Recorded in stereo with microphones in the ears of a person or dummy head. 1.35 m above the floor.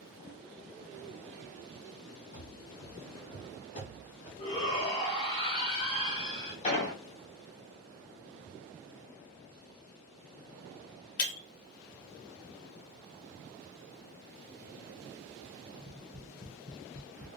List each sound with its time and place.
2.3 s running footsteps: 45° left (ahead or behind), 1.8 m; by 4.3 s 30° left (ahead or behind), 1.7 m
4.4 s a shout: 25° left (ahead or behind), 0.8 m
6.6 s an explosion: 35° left (ahead or behind), 1.6 m
11.2 s breaking glass: 55° left (ahead or behind), 0.6 m
15.7 s tapping: centre (ahead or behind), 1.8 m